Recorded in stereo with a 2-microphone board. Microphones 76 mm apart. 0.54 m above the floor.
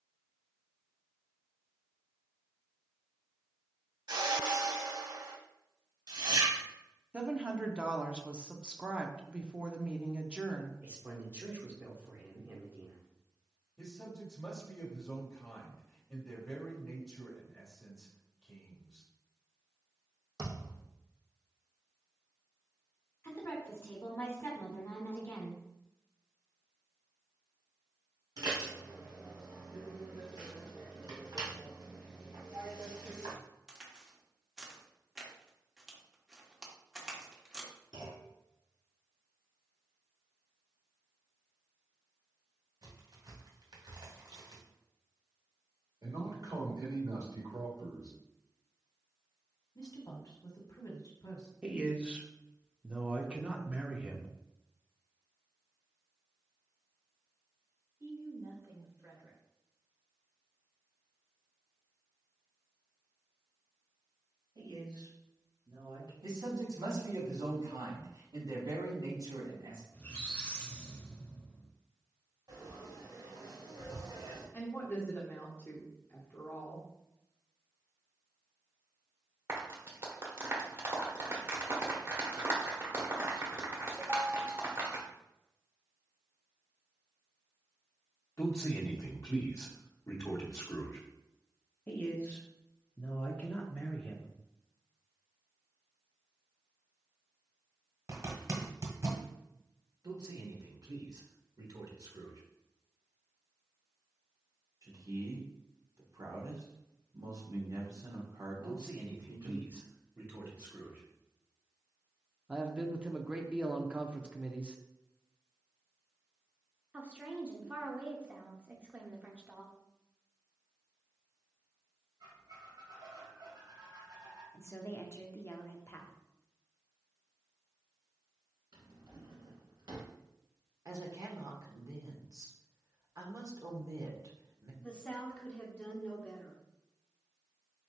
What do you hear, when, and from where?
4.1 s a whoosh: 60° right (ahead or behind), 0.7 m
7.1 s a woman speaking: 15° right (ahead or behind), 0.6 m
10.8 s a man speaking: 25° right (ahead or behind), 1.3 m
13.8 s a man speaking: 10° left (ahead or behind), 1.3 m
20.4 s a thud: 70° right (ahead or behind), 2.5 m
23.2 s a woman speaking: 30° left (ahead or behind), 1.7 m
28.4 s dishes clattering: 70° right (ahead or behind), 2 m
33.7 s a crack: 10° right (ahead or behind), 1.0 m
37.9 s a clunk: 75° right (ahead or behind), 1.7 m
42.8 s a crack: 70° right (ahead or behind), 1.8 m
46.0 s a man speaking: 60° right (ahead or behind), 1.9 m
49.8 s a woman speaking: 55° left (ahead or behind), 1.3 m
51.6 s a man speaking: 15° right (ahead or behind), 0.9 m
58.0 s a woman speaking: 35° right (ahead or behind), 1.7 m
64.5 s a man speaking: 75° right (ahead or behind), 2.5 m
66.2 s a man speaking: 70° right (ahead or behind), 2.5 m
69.9 s a squeak: 25° left (ahead or behind), 1.2 m
72.5 s frying: 70° right (ahead or behind), 1.9 m
74.5 s a woman speaking: 25° left (ahead or behind), 1.4 m
79.5 s a clap: 35° right (ahead or behind), 1.1 m
84.0 s a ringtone: 5° right (ahead or behind), 0.9 m
88.4 s a man speaking: 40° left (ahead or behind), 1.1 m
91.9 s a man speaking: 20° left (ahead or behind), 0.6 m
98.1 s a zipper: 45° right (ahead or behind), 1.3 m
100.0 s a man speaking: 60° right (ahead or behind), 1.5 m
104.8 s a man speaking: 55° right (ahead or behind), 1.1 m
108.6 s a man speaking: 30° right (ahead or behind), 1.3 m
112.5 s a man speaking: 15° right (ahead or behind), 0.6 m
116.9 s a woman speaking: 20° right (ahead or behind), 0.9 m
122.2 s a squeak: 75° right (ahead or behind), 2 m
124.5 s a woman speaking: 30° left (ahead or behind), 0.7 m
128.7 s a drawer: 75° right (ahead or behind), 1.5 m
130.8 s a woman speaking: 50° right (ahead or behind), 1.2 m
134.8 s a woman speaking: 15° left (ahead or behind), 1.3 m